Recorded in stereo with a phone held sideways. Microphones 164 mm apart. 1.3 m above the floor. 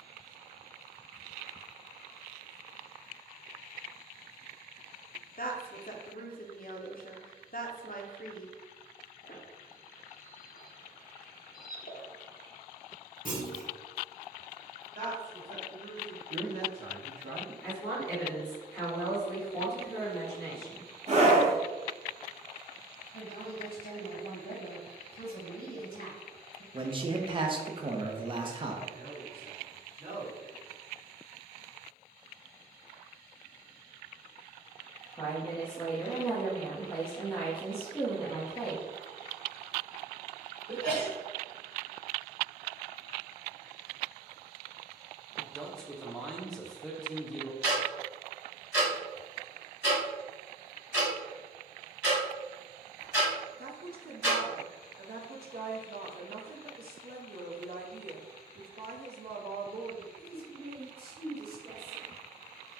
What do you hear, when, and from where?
5.4 s a woman speaking: 60° left (ahead or behind), 0.5 m
9.2 s a squeak: 60° left (ahead or behind), 0.6 m
13.2 s a clunk: 55° left (ahead or behind), 0.9 m
14.9 s a woman speaking: 65° right (ahead or behind), 1.8 m
16.3 s a man speaking: 40° right (ahead or behind), 0.6 m
17.6 s a woman speaking: 20° left (ahead or behind), 1.7 m
21.1 s a scream: 40° right (ahead or behind), 0.9 m
23.1 s a woman speaking: 70° left (ahead or behind), 0.7 m
26.7 s a man speaking: 30° right (ahead or behind), 0.5 m
28.9 s a man speaking: 65° right (ahead or behind), 1.5 m
35.2 s a woman speaking: 15° left (ahead or behind), 0.8 m
40.7 s a sneeze: 55° right (ahead or behind), 1.8 m
45.4 s a man speaking: centre (ahead or behind), 0.6 m
47.6 s ticking: 15° right (ahead or behind), 1.9 m
53.6 s a woman speaking: 70° right (ahead or behind), 0.6 m
60.2 s a woman speaking: 65° right (ahead or behind), 1.6 m